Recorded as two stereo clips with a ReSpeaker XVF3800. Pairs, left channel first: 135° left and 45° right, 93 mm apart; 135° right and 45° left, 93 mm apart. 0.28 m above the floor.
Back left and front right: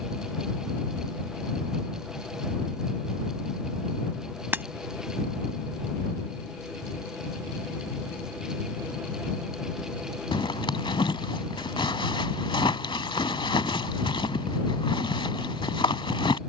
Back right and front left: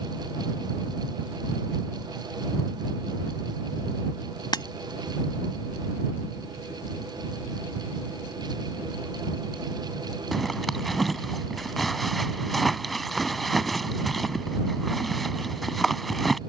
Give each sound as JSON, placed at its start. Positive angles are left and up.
{"t": 4.5, "sound": "breaking glass", "azimuth_deg": -110}
{"t": 10.3, "sound": "a zipper", "azimuth_deg": 135}